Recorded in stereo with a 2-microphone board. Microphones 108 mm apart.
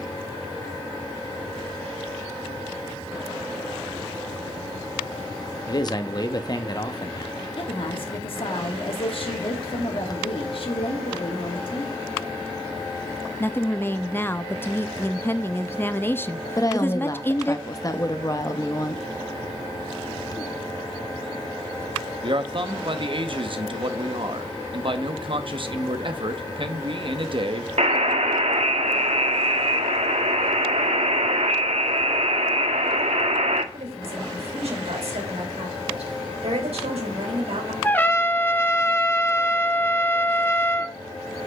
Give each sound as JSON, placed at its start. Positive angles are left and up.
{"t": 5.7, "sound": "a man speaking", "side_deg": 40, "distance_m": 0.8}
{"t": 7.6, "sound": "a woman speaking", "side_deg": 55, "distance_m": 2.0}
{"t": 13.4, "sound": "a woman speaking", "side_deg": 20, "distance_m": 0.5}
{"t": 16.6, "sound": "a woman speaking", "side_deg": 35, "distance_m": 0.7}
{"t": 22.2, "sound": "a man speaking", "side_deg": -50, "distance_m": 0.9}
{"t": 27.8, "sound": "a buzzer", "side_deg": -70, "distance_m": 1.1}
{"t": 33.7, "sound": "a woman speaking", "side_deg": -70, "distance_m": 3.0}
{"t": 37.8, "sound": "a trumpet", "side_deg": 20, "distance_m": 0.8}